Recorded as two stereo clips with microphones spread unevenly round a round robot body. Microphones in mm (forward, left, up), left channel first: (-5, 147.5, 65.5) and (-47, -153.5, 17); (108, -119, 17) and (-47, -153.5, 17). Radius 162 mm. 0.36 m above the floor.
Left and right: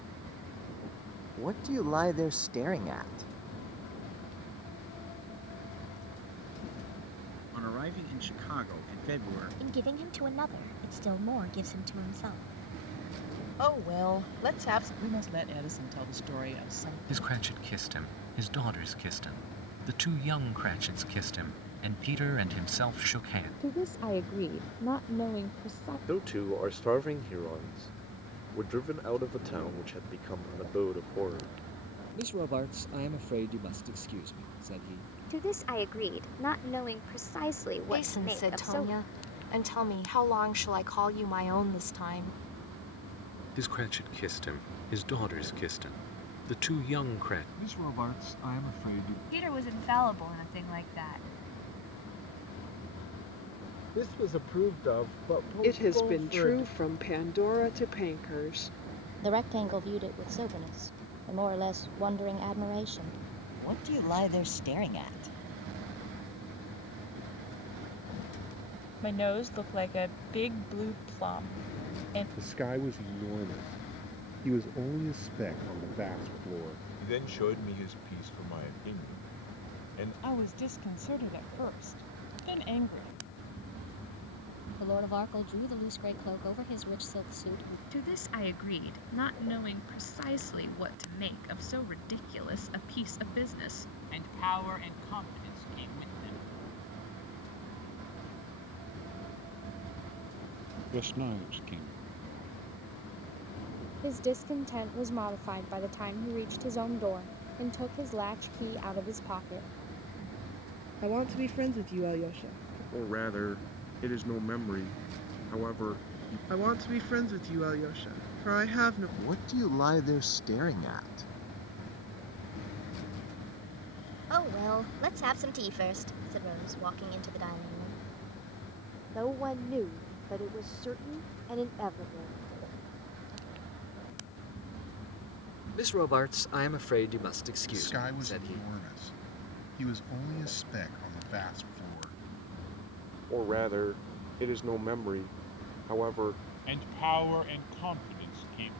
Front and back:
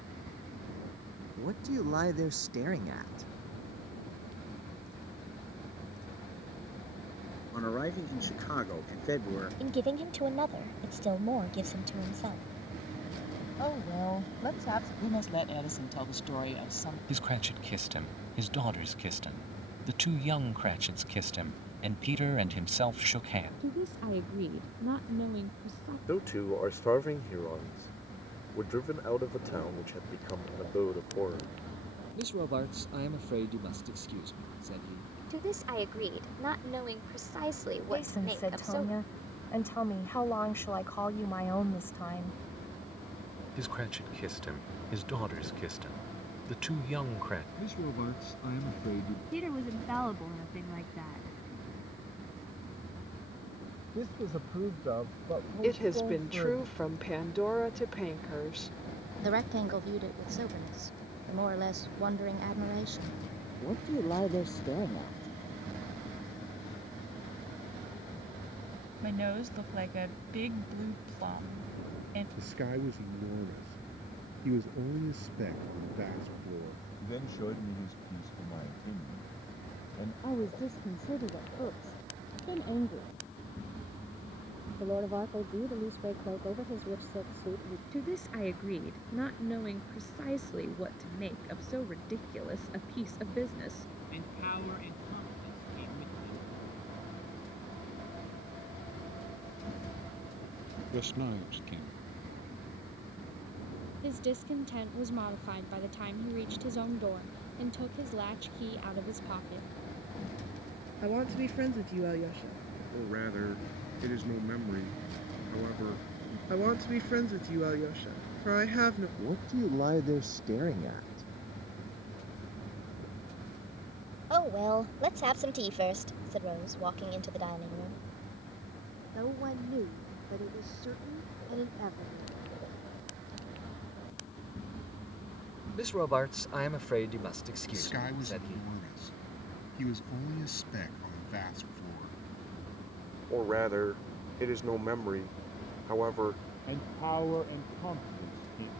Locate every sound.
1.4 s a man speaking: 175° left
7.5 s a man speaking: 55° right
9.6 s a woman speaking: 125° right
13.6 s a woman speaking: 85° left
15.0 s a woman speaking: 40° right
17.1 s a man speaking: 125° right
23.6 s a woman speaking: 160° left
26.1 s a man speaking: 25° right
32.1 s a man speaking: 160° right
35.3 s a woman speaking: 175° left
37.9 s a woman speaking: 85° left
43.6 s a man speaking: 110° left
47.6 s a man speaking: 45° left
49.3 s a woman speaking: 105° left
54.0 s a man speaking: 130° left
55.6 s a woman speaking: 95° left
59.2 s a woman speaking: 170° right
63.6 s a man speaking: 90° left
69.0 s a woman speaking: 155° left
72.4 s a man speaking: 175° left
77.0 s a man speaking: 80° left
80.2 s a woman speaking: 90° left
84.8 s a woman speaking: 110° left
87.9 s a woman speaking: 100° left
94.1 s a man speaking: 65° left
100.9 s a man speaking: 160° right
104.0 s a woman speaking: straight behind
111.0 s a woman speaking: 165° right
112.9 s a man speaking: 165° left
116.5 s a woman speaking: 150° right
119.2 s a man speaking: 125° left
124.3 s a woman speaking: 125° right
129.2 s a woman speaking: 175° left
135.8 s a man speaking: 95° left
137.7 s a man speaking: 25° left
143.3 s a man speaking: 125° right
146.7 s a man speaking: 95° left